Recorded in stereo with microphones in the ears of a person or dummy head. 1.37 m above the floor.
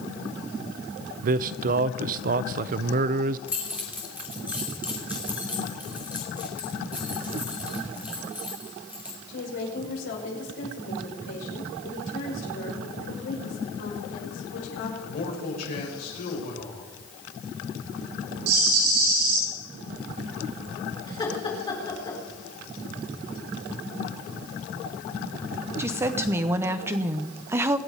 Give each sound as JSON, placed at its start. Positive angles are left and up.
{"t": 1.2, "sound": "a man speaking", "side_deg": -50, "distance_m": 0.5}
{"t": 3.5, "sound": "keys jangling", "side_deg": -5, "distance_m": 2.0}
{"t": 9.3, "sound": "a woman speaking", "side_deg": 70, "distance_m": 6.0}
{"t": 15.0, "sound": "a man speaking", "side_deg": 55, "distance_m": 5.0}
{"t": 18.5, "sound": "a rattle", "side_deg": -65, "distance_m": 3.5}
{"t": 21.1, "sound": "laughter", "side_deg": 25, "distance_m": 4.5}
{"t": 25.8, "sound": "a woman speaking", "side_deg": -15, "distance_m": 0.9}